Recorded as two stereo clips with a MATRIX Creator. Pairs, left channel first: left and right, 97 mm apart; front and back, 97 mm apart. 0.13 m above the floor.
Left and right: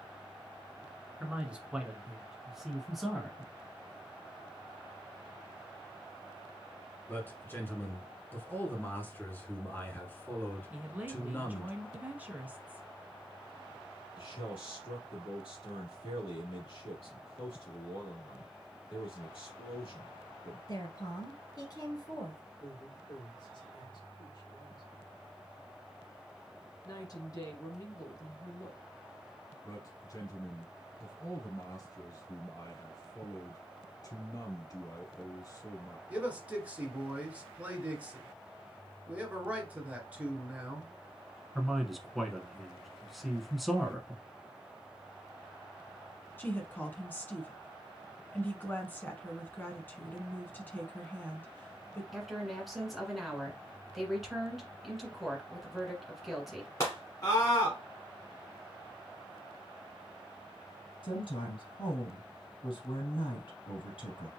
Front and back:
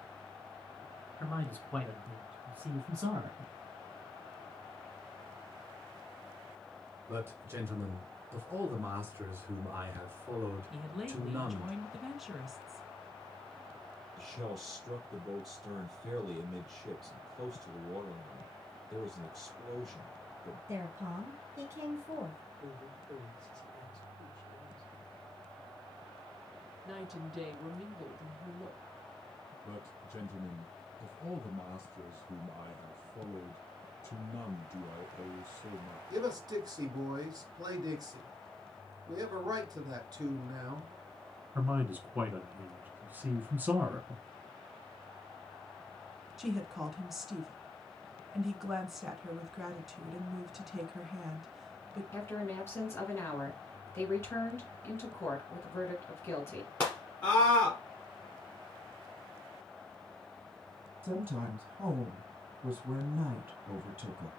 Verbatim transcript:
Her mind is quite unhinged. You see, if we saw her. But, gentlemen, of all the masters whom I have followed, he had lately to none joined with the Venturists. The shell struck the boat's stern fairly amidships and close to the waterline. There was an explosion. Thereupon, he came forth. Night and day were mingled in her look. But, gentlemen, of all the masters whom I have followed, to none do I owe so much. Give us Dixie, boys. Play Dixie. We have a right to that tune now. Her mind is quite unhinged, you see, from sorrow. She had called him Stephen, and he glanced at her with gratitude and moved to take her hand. But after an absence of an hour, they returned into court with a verdict of guilty. Ah! Sometimes home was where night overtook her.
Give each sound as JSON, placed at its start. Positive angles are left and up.
{"t": 1.2, "sound": "a man speaking", "azimuth_deg": -25, "distance_m": 1.2}
{"t": 7.1, "sound": "a man speaking", "azimuth_deg": 140, "distance_m": 1.8}
{"t": 10.7, "sound": "a woman speaking", "azimuth_deg": -95, "distance_m": 1.0}
{"t": 14.2, "sound": "a man speaking", "azimuth_deg": 90, "distance_m": 2.5}
{"t": 20.7, "sound": "a woman speaking", "azimuth_deg": 125, "distance_m": 2.5}
{"t": 22.6, "sound": "a man speaking", "azimuth_deg": 80, "distance_m": 3.0}
{"t": 26.9, "sound": "a woman speaking", "azimuth_deg": 95, "distance_m": 1.4}
{"t": 29.6, "sound": "a man speaking", "azimuth_deg": 55, "distance_m": 2.5}
{"t": 36.1, "sound": "a man speaking", "azimuth_deg": -160, "distance_m": 1.8}
{"t": 41.5, "sound": "a man speaking", "azimuth_deg": 180, "distance_m": 1.0}
{"t": 46.4, "sound": "a woman speaking", "azimuth_deg": 100, "distance_m": 1.1}
{"t": 52.1, "sound": "a woman speaking", "azimuth_deg": -5, "distance_m": 1.7}
{"t": 56.8, "sound": "a scream", "azimuth_deg": 65, "distance_m": 2.0}
{"t": 61.0, "sound": "a woman speaking", "azimuth_deg": 110, "distance_m": 3.0}